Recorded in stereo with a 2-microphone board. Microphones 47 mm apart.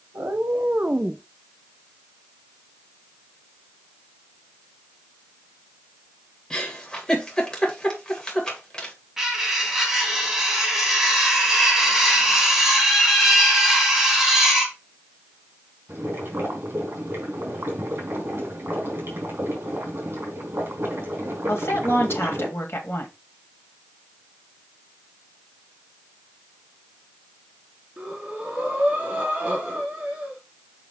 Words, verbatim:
Oh. I'll fit lawn taft at work at one.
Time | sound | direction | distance
0.1 | a cat meowing | 65° right (ahead or behind) | 1.5 m
6.5 | a giggle | 15° left (ahead or behind) | 2 m
9.2 | cutlery clinking | 10° right (ahead or behind) | 2 m
15.9 | boiling | 55° right (ahead or behind) | 4 m
21.5 | a woman speaking | 55° left (ahead or behind) | 2 m
28.0 | breathing | 25° right (ahead or behind) | 3 m